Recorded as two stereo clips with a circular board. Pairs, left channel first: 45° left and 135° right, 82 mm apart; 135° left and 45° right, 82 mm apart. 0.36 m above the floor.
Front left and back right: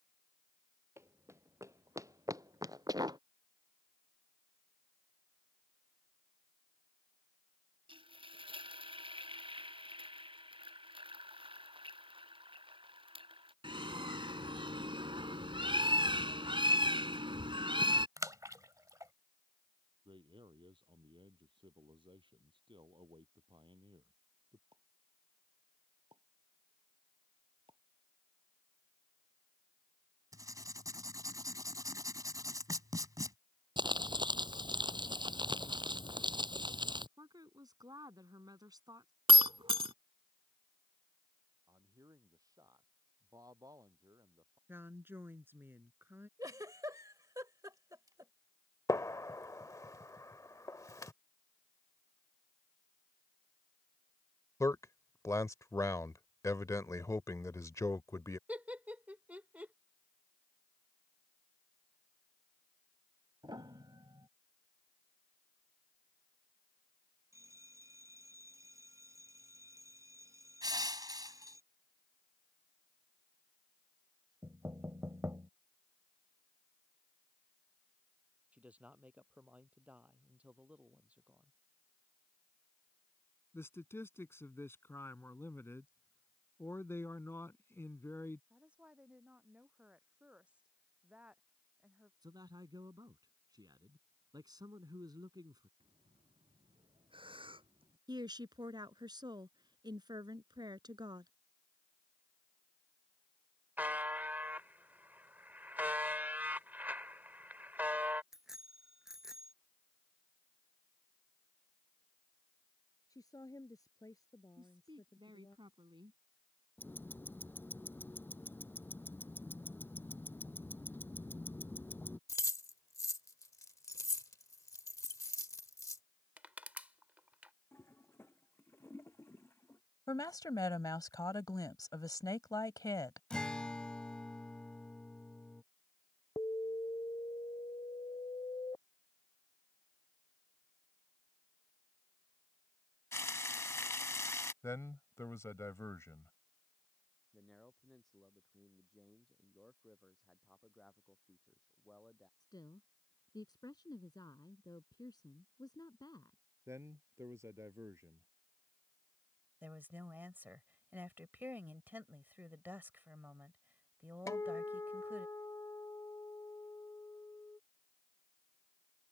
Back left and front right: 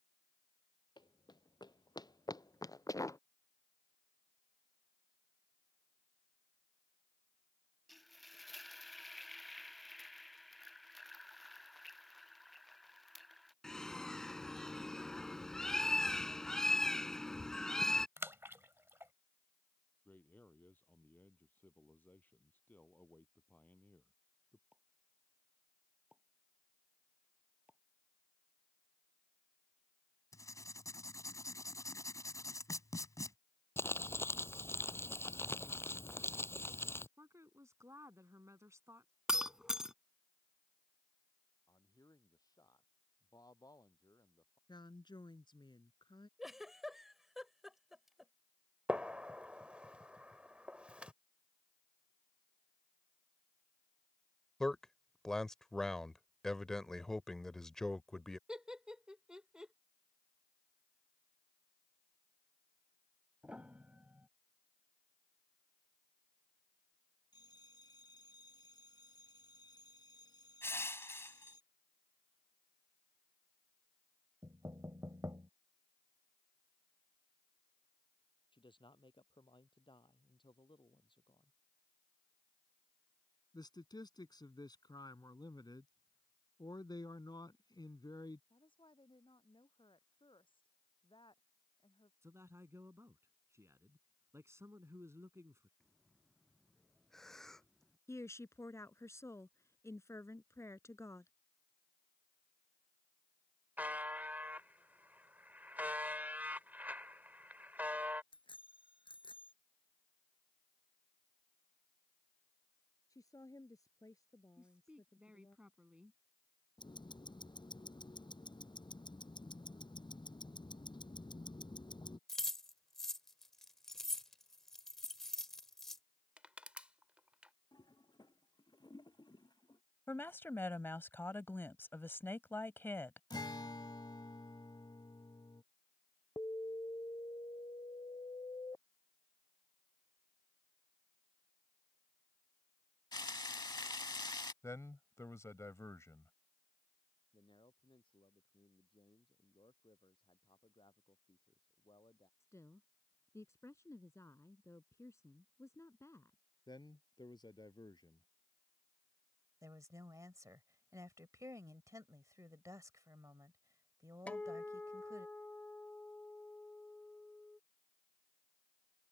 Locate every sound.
1.0 s running footsteps: 165° left; by 3.2 s 175° right
7.9 s frying: 135° right
13.6 s a bird: 140° right
18.2 s a splash: 95° right
20.1 s a man speaking: 155° right
24.7 s a pop: 120° right
30.3 s writing: straight behind
33.8 s crumpling: 165° right
37.2 s a woman speaking: 95° right
39.3 s breaking glass: 125° right
41.7 s a man speaking: straight behind
44.7 s a woman speaking: 160° left
46.4 s a giggle: 130° right
48.9 s a gunshot: 25° left
54.6 s a man speaking: 55° left
58.5 s laughter: 105° right
63.4 s a piano: 115° right
67.3 s a bell: 170° left
70.6 s crushing: 170° right
74.4 s knocking: 85° right
78.5 s a man speaking: 150° left
83.5 s a man speaking: 105° left
88.5 s a woman speaking: 150° left
92.2 s a man speaking: 100° right
95.8 s breathing: 140° right
98.1 s a woman speaking: 170° right
103.8 s a buzzer: 90° right
108.3 s a bicycle bell: 140° left
113.1 s a woman speaking: 90° left
114.6 s a woman speaking: 120° right
116.8 s ticking: 110° left
122.3 s keys jangling: 55° left
126.4 s crushing: 95° right
127.7 s a toilet flushing: 105° left
130.1 s a woman speaking: 75° left
133.3 s a guitar: 125° left
136.4 s an alarm: 85° left
143.1 s frying: 100° left
144.6 s a man speaking: 90° left
147.3 s a man speaking: 130° left
152.4 s a woman speaking: 80° left
156.7 s a man speaking: 165° left
159.6 s a woman speaking: 75° right
164.3 s a guitar: 70° left